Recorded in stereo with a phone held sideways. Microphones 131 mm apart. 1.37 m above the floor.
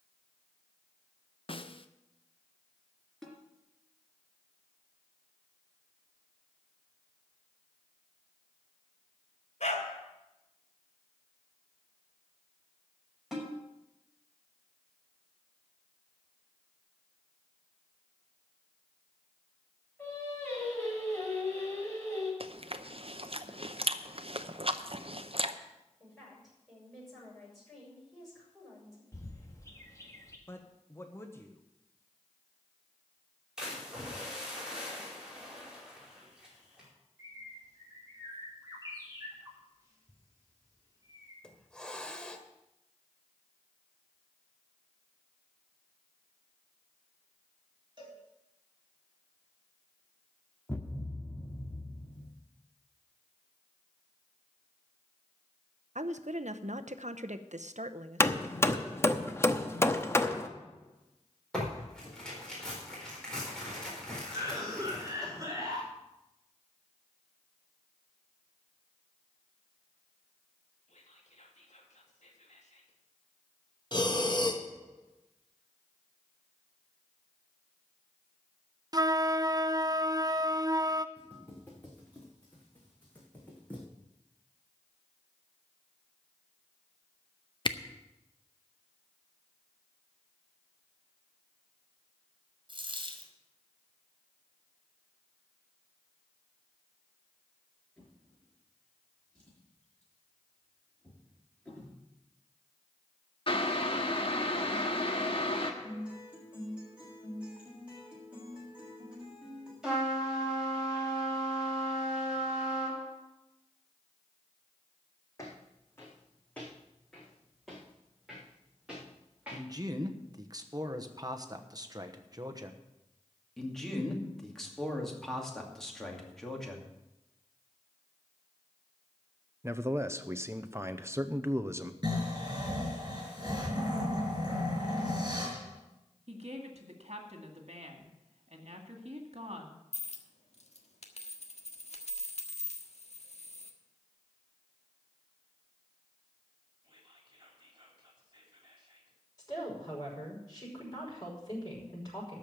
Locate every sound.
1.5 s a snare drum: 45° left (ahead or behind), 0.6 m
3.2 s a snare drum: 5° left (ahead or behind), 3 m
9.6 s a dog barking: 70° left (ahead or behind), 2.5 m
13.3 s a snare drum: centre (ahead or behind), 6 m
20.0 s singing: 15° left (ahead or behind), 6 m
22.4 s chewing: 50° right (ahead or behind), 0.6 m
26.0 s a woman speaking: centre (ahead or behind), 7.5 m
29.1 s a bird: 25° left (ahead or behind), 1.5 m
30.5 s a man speaking: 20° left (ahead or behind), 1.2 m
33.6 s a splash: 5° right (ahead or behind), 5 m
37.2 s a bird: 25° right (ahead or behind), 6 m
41.4 s a hiss: 5° left (ahead or behind), 1.3 m
48.0 s a cowbell: 40° right (ahead or behind), 3.5 m
50.7 s a thud: 20° left (ahead or behind), 1.5 m
56.0 s a woman speaking: 75° right (ahead or behind), 0.7 m
58.2 s hammering: 20° left (ahead or behind), 0.8 m
61.5 s tearing paper: 5° left (ahead or behind), 4 m
64.3 s a cough: 25° right (ahead or behind), 6 m
70.9 s whispering: 70° left (ahead or behind), 2.5 m
73.9 s breathing: 40° left (ahead or behind), 1.0 m
78.9 s a flute: 30° right (ahead or behind), 0.5 m
81.2 s footsteps: 10° left (ahead or behind), 6.5 m
87.7 s a camera shutter: 40° left (ahead or behind), 0.7 m
92.7 s a dropped coin: 40° right (ahead or behind), 1.8 m
98.0 s a drawer: 10° left (ahead or behind), 6 m
103.5 s boiling: 45° left (ahead or behind), 1.3 m
105.8 s a guitar: 10° right (ahead or behind), 7 m
109.8 s a trumpet: 5° right (ahead or behind), 5 m
115.4 s footsteps: 25° left (ahead or behind), 3 m; by 119.6 s 10° right (ahead or behind), 5.5 m
119.5 s a man speaking: 30° right (ahead or behind), 1.1 m
123.6 s a man speaking: 5° left (ahead or behind), 2.5 m
129.6 s a man speaking: 20° right (ahead or behind), 0.7 m
132.0 s snoring: 35° right (ahead or behind), 4.5 m
136.3 s a woman speaking: 65° right (ahead or behind), 2.0 m
139.9 s a dropped coin: 65° left (ahead or behind), 1.4 m
146.8 s whispering: 40° right (ahead or behind), 3 m
149.4 s a woman speaking: 35° left (ahead or behind), 5.5 m